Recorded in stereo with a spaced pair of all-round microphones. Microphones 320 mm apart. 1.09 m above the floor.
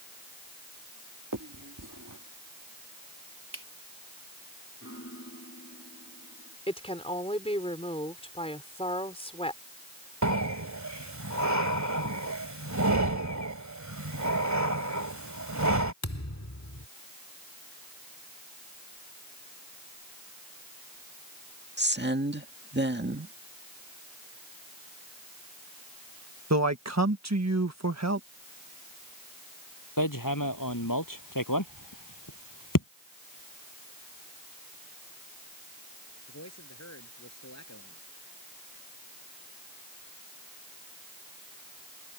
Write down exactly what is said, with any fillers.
It can only be removed by a thorough sweat. Send then. So I come to you for help. Sledgehammer on mulch. Take one. The voice of the herd was still echoing.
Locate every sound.
1.3 s a finger snap: 75° right (ahead or behind)
4.8 s a piano: 45° left (ahead or behind)
6.7 s a woman speaking: 20° left (ahead or behind)
10.2 s breathing: 60° right (ahead or behind)
16.0 s a thud: 55° left (ahead or behind)
21.8 s a woman speaking: 35° right (ahead or behind)
26.5 s a man speaking: 55° right (ahead or behind)
30.0 s hammering: 85° left
36.3 s a man speaking: 55° left (ahead or behind)